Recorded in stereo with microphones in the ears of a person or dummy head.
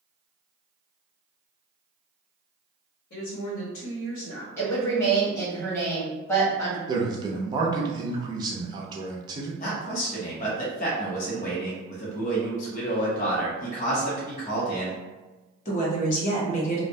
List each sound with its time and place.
3.1 s a woman speaking: 65° left (ahead or behind), 1.2 m
4.6 s a woman speaking: 20° left (ahead or behind), 1.1 m
6.9 s a man speaking: 30° right (ahead or behind), 0.6 m
9.6 s a man speaking: 45° left (ahead or behind), 0.7 m
15.7 s a woman speaking: 45° left (ahead or behind), 0.8 m